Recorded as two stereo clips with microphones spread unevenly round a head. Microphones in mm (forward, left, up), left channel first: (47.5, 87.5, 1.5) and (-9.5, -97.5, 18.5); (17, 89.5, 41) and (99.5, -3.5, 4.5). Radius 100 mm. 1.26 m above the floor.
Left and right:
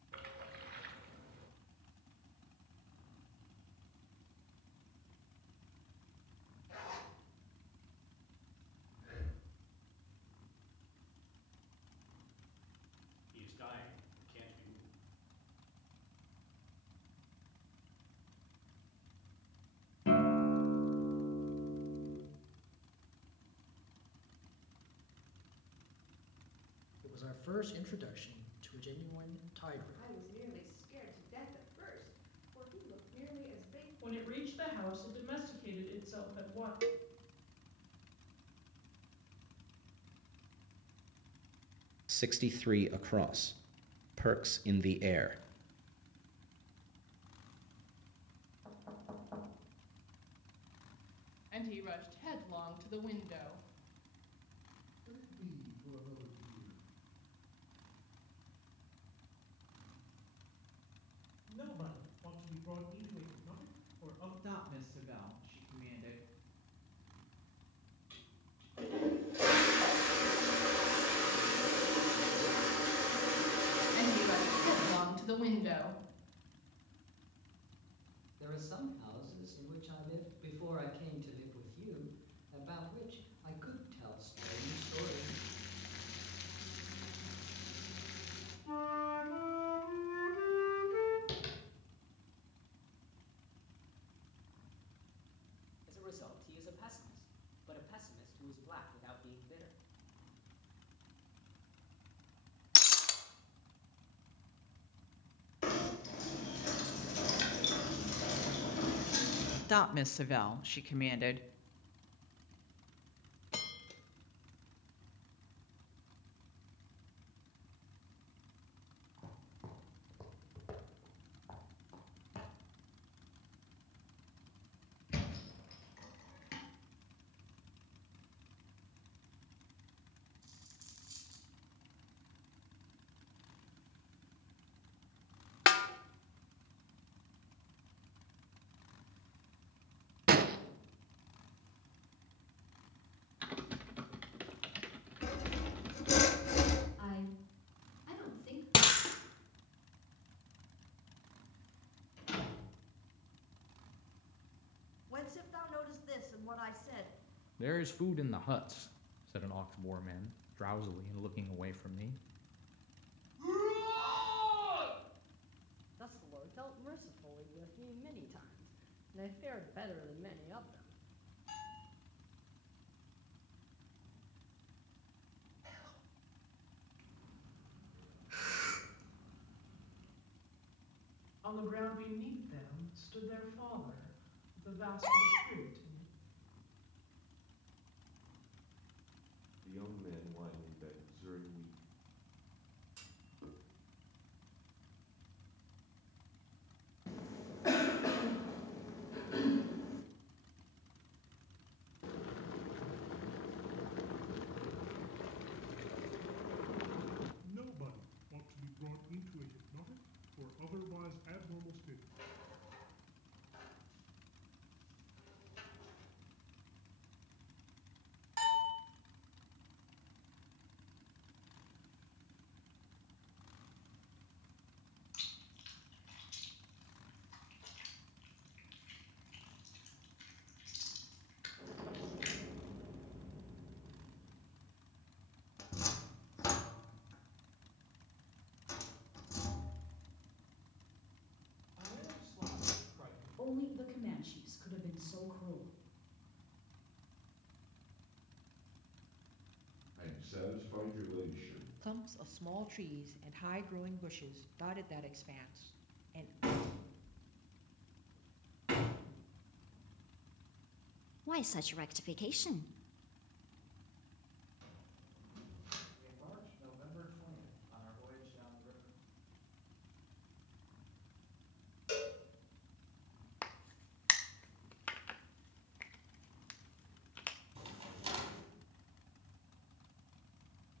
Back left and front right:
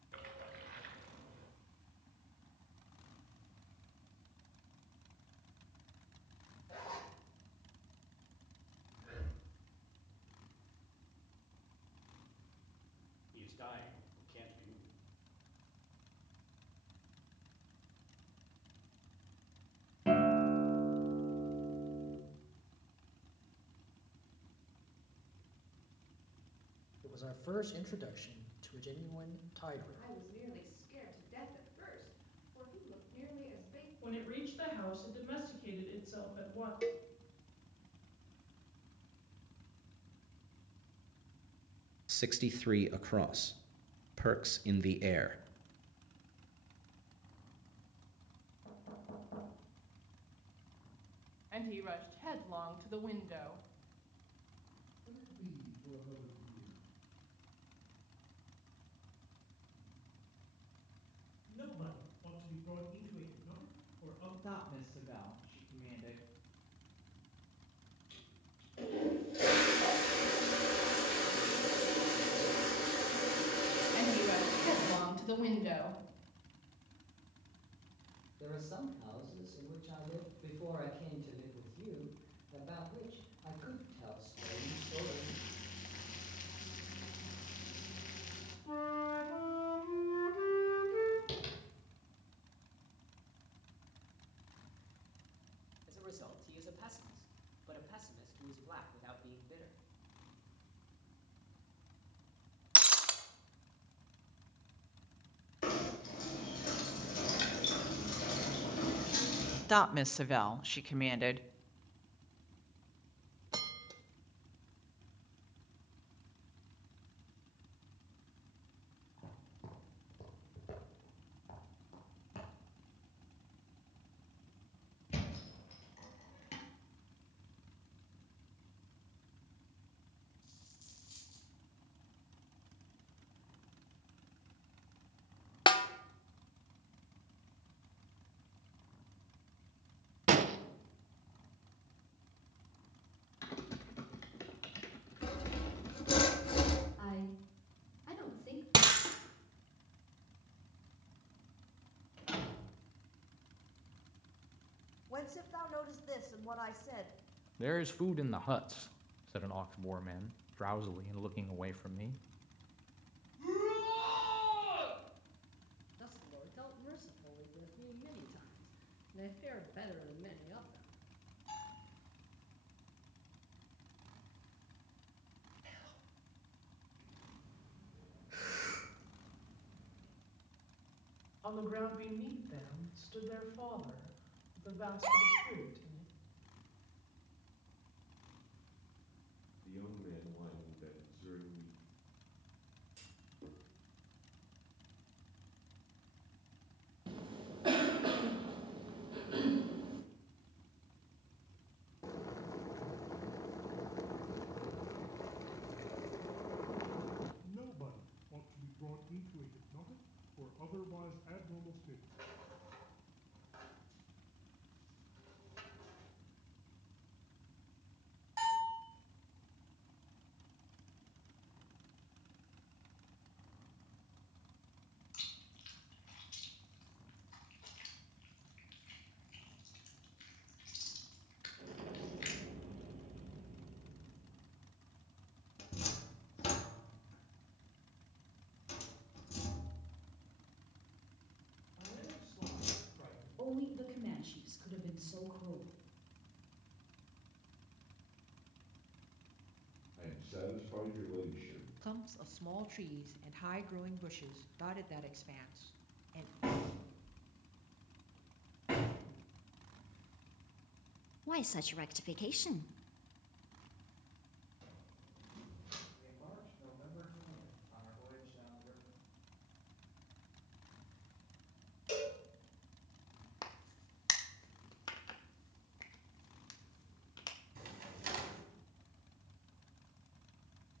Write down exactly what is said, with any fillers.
He's dying. It can't be. It was our first introduction to a genuine tiger. I was nearly scared to death at first, for he looked nearly as big. When it reached the house, it domesticated itself at once. sixty-three across. Perks in the air. And he rushed headlong to the window. Let it be for another beer. Nobody ought to be brought into a dark or up. Stop, Miss Sabelle, she commanded. And he rushed headlong to the window. There are some houses in which I lived before I came to live with you, about which I could tell strange stories. As a result, he is a pessimist, but a pessimist who is black without being bitter. Stop, Miss Savelle, she commanded. I, I don't think. Whence have thou noticed this and what I said? There is food in the huts, said an ox-boar man, drowsily and looking away from me. Thus the Lord dealt mercifully with me many times, and I fared better than many of them. On the ground beneath them stood their father, with a basket of fruit in. The young man lying in bed was very weak. Nobody ought to be brought into a hypnotic or otherwise abnormal state. Only the Comanches could have been so cruel. I am satisfied, your ladyship. Clumps of small trees and high-growing bushes dotted that expanse, and why such rectification? We embarked November twentieth on our voyage down the river.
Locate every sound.
0.1 s a splash: 90° right, 1.3 m
6.7 s a zipper: 80° left, 5.5 m
9.0 s breathing: 35° left, 6.5 m
13.3 s a man speaking: 70° left, 5 m
20.1 s a guitar: 45° left, 5 m
27.0 s a man speaking: 65° left, 2.0 m
29.9 s a woman speaking: 135° left, 4 m
34.0 s a woman speaking: 130° left, 5 m
36.8 s a cowbell: 135° right, 0.6 m
42.1 s a man speaking: 55° right, 0.6 m
48.6 s knocking: 175° left, 6 m
51.5 s a woman speaking: 25° left, 1.5 m
55.0 s a man speaking: 155° right, 4.5 m
61.5 s a man speaking: 145° left, 5 m
64.4 s a woman speaking: 150° right, 1.4 m
68.1 s a toilet flushing: 175° left, 4 m
73.9 s a woman speaking: 110° left, 3 m
78.4 s a man speaking: 120° right, 4 m
84.4 s boiling: 110° left, 1.4 m
88.7 s a flute: 95° left, 2.5 m
91.3 s tapping: 120° left, 3 m
95.9 s a man speaking: 5° left, 3 m
102.8 s breaking glass: 45° left, 0.9 m
105.6 s knocking: 130° left, 2.5 m
109.7 s a woman speaking: 35° left, 0.6 m
113.5 s a bell: 20° left, 1.1 m
119.2 s footsteps: 175° right, 3.5 m; by 122.5 s 130° left, 3.5 m
125.1 s a thud: 120° left, 3 m
130.4 s a dropped coin: 175° right, 2.5 m
135.7 s a snare drum: 75° left, 0.9 m
140.3 s an explosion: 60° right, 0.6 m
143.4 s typing on a keyboard: straight behind, 0.6 m
145.2 s sawing: 130° left, 0.9 m
147.0 s a woman speaking: 65° left, 5 m
148.7 s breaking glass: 15° left, 1.6 m
152.2 s a door slam: 35° left, 6 m
155.1 s a woman speaking: 60° left, 1.7 m
157.6 s a man speaking: 40° left, 0.5 m
163.4 s a shout: 175° right, 9 m
166.0 s a man speaking: 170° left, 1.4 m
171.5 s a bell: 95° left, 5 m
175.6 s whispering: 35° right, 1.8 m
177.0 s breathing: 115° right, 1.6 m
181.4 s a woman speaking: 60° left, 7 m
185.0 s a baby crying: 5° left, 0.9 m
189.6 s a man speaking: 175° left, 1.6 m
193.0 s a clunk: 100° right, 1.6 m
197.1 s a cough: straight ahead, 1.5 m
202.0 s boiling: 85° left, 0.6 m
207.4 s a man speaking: 150° right, 1.1 m
212.1 s a rattle: 20° left, 4.5 m
218.4 s a bell: 120° right, 3.5 m
225.1 s chewing: 130° left, 2.5 m
231.6 s an explosion: 30° right, 1.5 m
235.6 s a cupboard door: 150° left, 1.0 m
241.8 s a man speaking: 175° right, 9 m
243.4 s a woman speaking: 5° left, 4.5 m
250.0 s a man speaking: 130° right, 4 m
251.8 s a woman speaking: 60° right, 0.9 m
256.4 s a door slam: 125° right, 7.5 m
261.3 s a woman speaking: 115° left, 0.5 m
264.6 s a cupboard door: 105° right, 2 m
266.0 s a man speaking: 160° right, 5 m
271.9 s a cowbell: 110° left, 3.5 m
273.4 s a crack: 160° left, 0.6 m
277.6 s a crack: 45° right, 3.5 m